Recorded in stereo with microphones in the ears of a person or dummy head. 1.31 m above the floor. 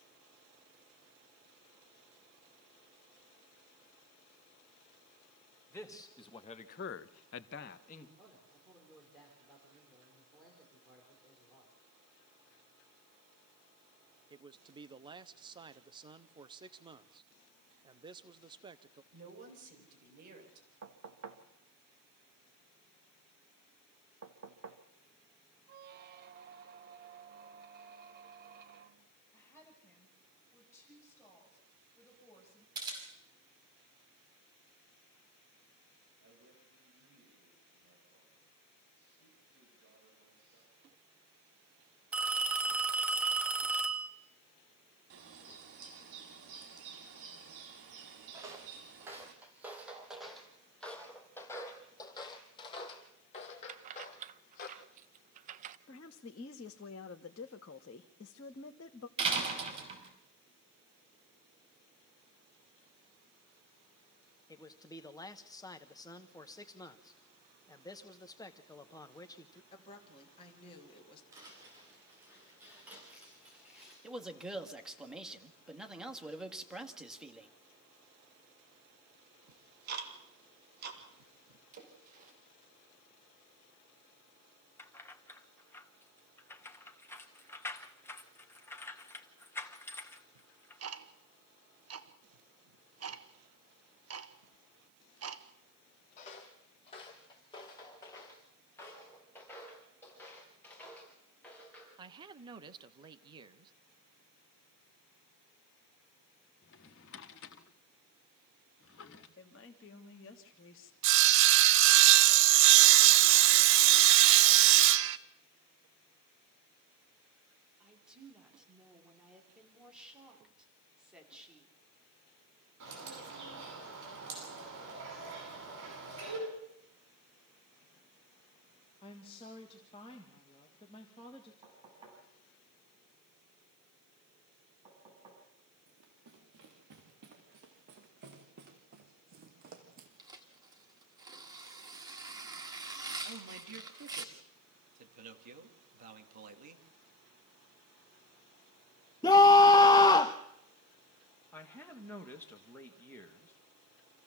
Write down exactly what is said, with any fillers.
This is what had occurred at Bath, England. Oh, no. I told him to go to Bath about the legal and the philanthropy part of it as well. It was to be the last sight of the sun for six months, and this was the spectacle. No one seemed to be near it. Ahead of him were two stalls with a horse and the easiest way out of the difficulty is to admit that both it was to be the last sight of the sun for six months, and this was the spectacle upon which he th- abruptly I knew it was. It was a girl's exclamation, but nothing else would have expressed his feeling. I have noticed of late years it might be only yesterday's. I do not know when I have been more shocked, said she. I'm sorry to find, my love, that my father did. Oh, my dear Clifford, said Pinocchio, bowing politely. Ah! I have noticed of late years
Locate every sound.
5.7 s a man speaking: 10° left (ahead or behind), 1.9 m; by 8.1 s 45° left (ahead or behind), 1.4 m
8.2 s a man speaking: centre (ahead or behind), 4 m
14.3 s a man speaking: 20° right (ahead or behind), 0.7 m
19.1 s a woman speaking: 50° right (ahead or behind), 4.5 m
20.8 s knocking: 85° right, 1.5 m
25.7 s a squeak: 55° right (ahead or behind), 1.1 m
29.3 s a woman speaking: 15° left (ahead or behind), 7 m
32.8 s a camera shutter: 25° right (ahead or behind), 5.5 m
36.2 s a man speaking: 60° right (ahead or behind), 7 m
42.1 s a phone ringing: 10° right (ahead or behind), 0.6 m
45.1 s a bird: 65° right (ahead or behind), 2.5 m
48.3 s footsteps: 20° right (ahead or behind), 3.5 m; by 54.7 s 50° left (ahead or behind), 3 m
53.7 s keys jangling: 45° right (ahead or behind), 0.8 m
55.9 s a woman speaking: 75° left (ahead or behind), 0.8 m
59.2 s a door slam: 35° right (ahead or behind), 5 m
64.5 s a man speaking: 20° left (ahead or behind), 0.9 m
69.7 s a woman speaking: 30° left (ahead or behind), 3 m
71.3 s footsteps: 20° right (ahead or behind), 5 m; by 73.9 s 5° right (ahead or behind), 6.5 m
74.0 s a man speaking: 5° right (ahead or behind), 1.8 m
79.5 s ticking: 55° right (ahead or behind), 2.5 m
81.7 s a splash: 45° right (ahead or behind), 5 m
84.8 s keys jangling: 10° left (ahead or behind), 1.1 m
90.3 s ticking: 80° right, 1.3 m
96.2 s footsteps: 40° left (ahead or behind), 3 m; by 101.9 s 5° left (ahead or behind), 8 m
102.0 s a man speaking: 25° right (ahead or behind), 0.9 m
106.6 s a drawer: 70° left (ahead or behind), 1.3 m
109.4 s a woman speaking: 60° left (ahead or behind), 1.7 m
111.0 s sawing: 70° right (ahead or behind), 0.9 m
117.8 s a woman speaking: centre (ahead or behind), 3.5 m
122.8 s a bird: 70° right (ahead or behind), 10 m
129.0 s a woman speaking: 35° left (ahead or behind), 1.7 m
131.6 s knocking: 25° right (ahead or behind), 6 m
135.9 s running footsteps: 65° right (ahead or behind), 5.5 m; by 140.1 s 50° right (ahead or behind), 2.5 m
140.2 s tearing paper: 25° right (ahead or behind), 1.4 m
143.2 s a man speaking: 50° right (ahead or behind), 2 m
149.2 s a scream: 25° left (ahead or behind), 0.8 m
151.5 s a man speaking: 10° left (ahead or behind), 1.6 m